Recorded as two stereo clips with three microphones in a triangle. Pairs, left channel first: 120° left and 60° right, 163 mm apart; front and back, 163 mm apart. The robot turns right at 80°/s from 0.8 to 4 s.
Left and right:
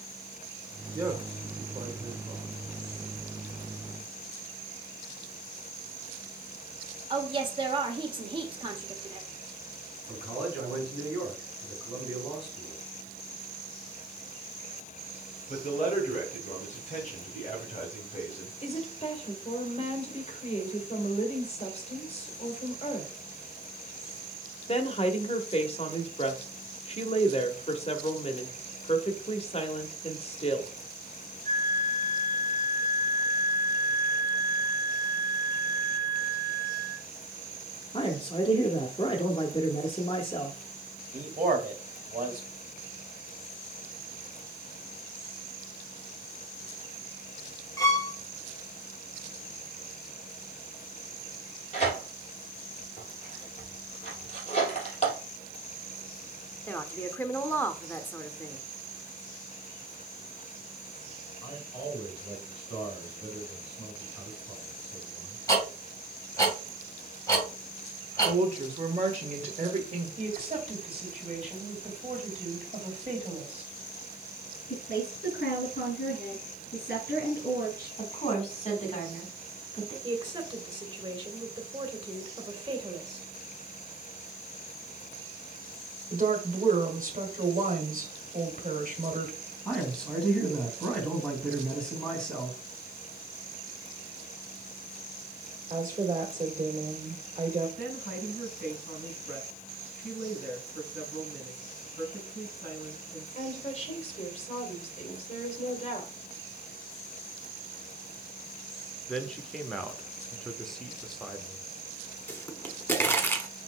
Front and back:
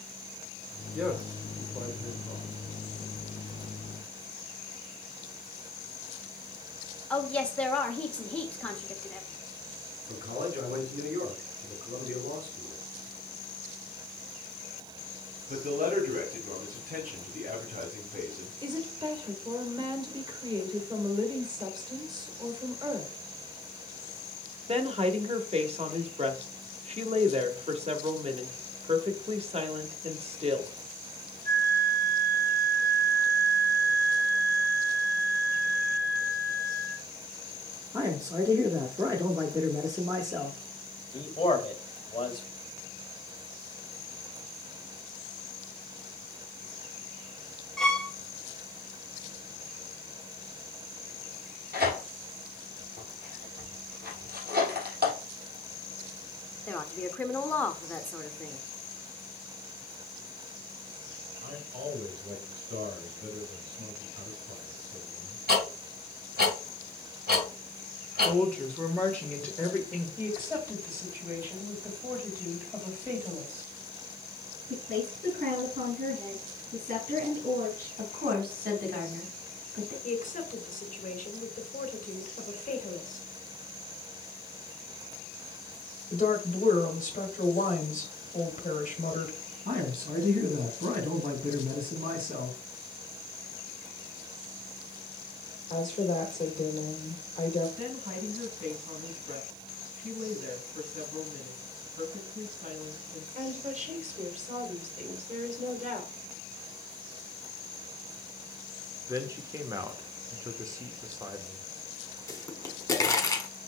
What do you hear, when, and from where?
0.9 s a man speaking: 105° right, 1.4 m; by 2.5 s 15° left, 1.4 m
7.1 s a woman speaking: 75° right, 1.4 m
10.1 s a man speaking: 175° left, 4.5 m
15.5 s a man speaking: 160° left, 1.9 m
18.6 s a woman speaking: 135° left, 1.4 m
24.7 s a woman speaking: 150° left, 1.0 m
31.4 s a flute: 165° right, 1.8 m
37.9 s a man speaking: 135° left, 0.8 m
41.1 s a man speaking: 55° right, 1.8 m
47.8 s a violin: 80° left, 0.7 m
51.7 s tearing paper: 165° left, 3 m
56.7 s a woman speaking: 65° left, 0.8 m
61.4 s a man speaking: straight behind, 3.5 m
65.5 s ticking: 170° right, 3 m
68.2 s a woman speaking: 80° right, 1.3 m
70.2 s a woman speaking: 100° right, 2.5 m
74.7 s a woman speaking: 140° left, 3 m
78.0 s a woman speaking: 165° left, 3 m
80.0 s a woman speaking: 10° right, 1.8 m
86.1 s a woman speaking: 35° right, 1.7 m
89.7 s a man speaking: 155° right, 2.5 m
95.7 s a woman speaking: 40° right, 1.7 m
97.8 s a woman speaking: 145° left, 3.5 m
103.3 s a woman speaking: 155° left, 2 m
109.1 s a man speaking: 160° right, 0.8 m
112.3 s a pop: 50° left, 1.2 m